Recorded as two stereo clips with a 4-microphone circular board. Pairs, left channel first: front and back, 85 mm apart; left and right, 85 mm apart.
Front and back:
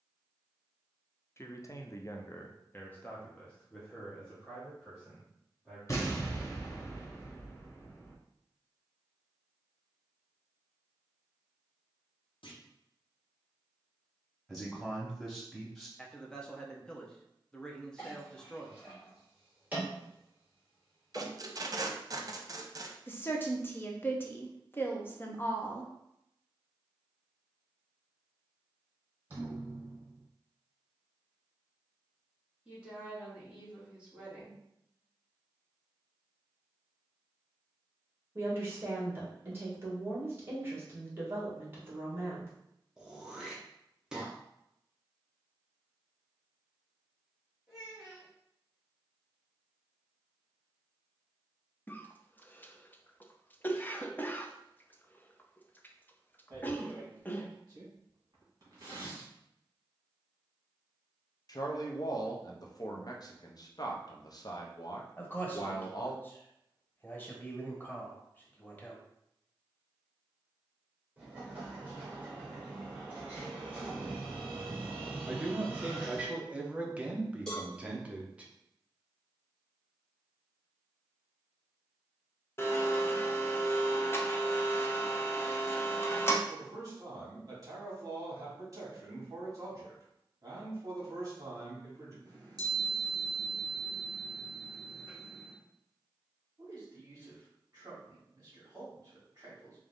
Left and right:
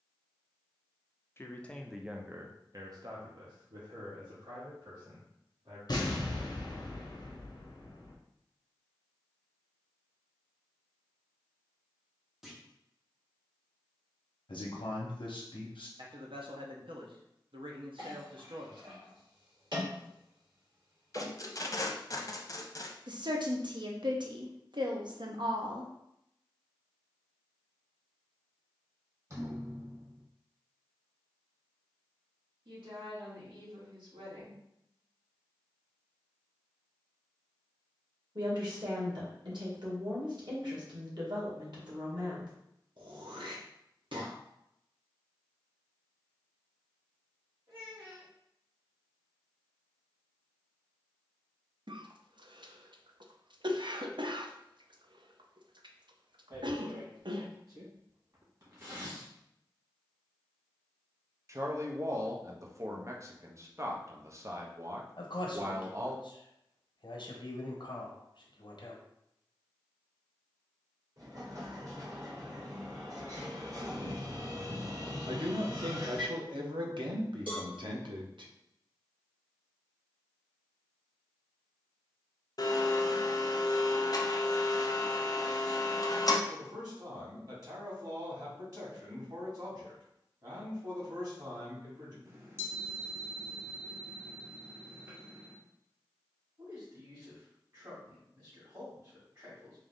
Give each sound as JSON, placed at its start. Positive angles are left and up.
{"t": 1.4, "sound": "a man speaking", "azimuth_deg": 40, "distance_m": 0.6}
{"t": 5.9, "sound": "an explosion", "azimuth_deg": 55, "distance_m": 0.9}
{"t": 12.4, "sound": "a clunk", "azimuth_deg": -5, "distance_m": 0.9}
{"t": 14.5, "sound": "a man speaking", "azimuth_deg": 90, "distance_m": 0.8}
{"t": 16.0, "sound": "a man speaking", "azimuth_deg": -80, "distance_m": 0.8}
{"t": 18.0, "sound": "a clink", "azimuth_deg": -110, "distance_m": 2.0}
{"t": 21.1, "sound": "tape being pulled", "azimuth_deg": 135, "distance_m": 0.5}
{"t": 23.1, "sound": "a woman speaking", "azimuth_deg": -65, "distance_m": 0.7}
{"t": 29.3, "sound": "a thud", "azimuth_deg": -125, "distance_m": 1.9}
{"t": 32.6, "sound": "a woman speaking", "azimuth_deg": -100, "distance_m": 2.0}
{"t": 38.4, "sound": "a woman speaking", "azimuth_deg": -120, "distance_m": 1.7}
{"t": 43.0, "sound": "throat clearing", "azimuth_deg": -100, "distance_m": 1.0}
{"t": 47.7, "sound": "a child speaking", "azimuth_deg": -95, "distance_m": 1.9}
{"t": 51.9, "sound": "a cough", "azimuth_deg": -70, "distance_m": 0.5}
{"t": 56.5, "sound": "tearing paper", "azimuth_deg": -135, "distance_m": 1.8}
{"t": 61.5, "sound": "a man speaking", "azimuth_deg": -40, "distance_m": 0.7}
{"t": 65.2, "sound": "a man speaking", "azimuth_deg": 70, "distance_m": 1.0}
{"t": 71.2, "sound": "an explosion", "azimuth_deg": -115, "distance_m": 1.5}
{"t": 75.3, "sound": "a man speaking", "azimuth_deg": -105, "distance_m": 0.9}
{"t": 77.5, "sound": "a cowbell", "azimuth_deg": -85, "distance_m": 1.8}
{"t": 82.6, "sound": "a blender", "azimuth_deg": 60, "distance_m": 0.6}
{"t": 86.5, "sound": "a man speaking", "azimuth_deg": -130, "distance_m": 2.0}
{"t": 92.2, "sound": "a chime", "azimuth_deg": -140, "distance_m": 2.0}
{"t": 96.6, "sound": "a man speaking", "azimuth_deg": -130, "distance_m": 2.0}